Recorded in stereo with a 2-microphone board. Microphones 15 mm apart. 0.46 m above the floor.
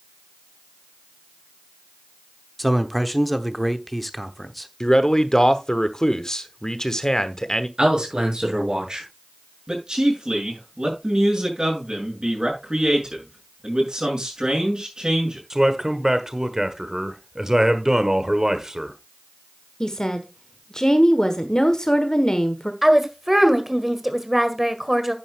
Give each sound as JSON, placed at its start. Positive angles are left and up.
{"t": 2.6, "sound": "a man speaking", "side_deg": 0, "distance_m": 0.9}
{"t": 4.8, "sound": "a man speaking", "side_deg": 40, "distance_m": 1.0}
{"t": 7.8, "sound": "a man speaking", "side_deg": -55, "distance_m": 7.0}
{"t": 9.7, "sound": "a man speaking", "side_deg": -55, "distance_m": 7.5}
{"t": 15.5, "sound": "a man speaking", "side_deg": -35, "distance_m": 1.3}
{"t": 19.8, "sound": "a woman speaking", "side_deg": 45, "distance_m": 1.3}
{"t": 22.8, "sound": "a woman speaking", "side_deg": -15, "distance_m": 1.8}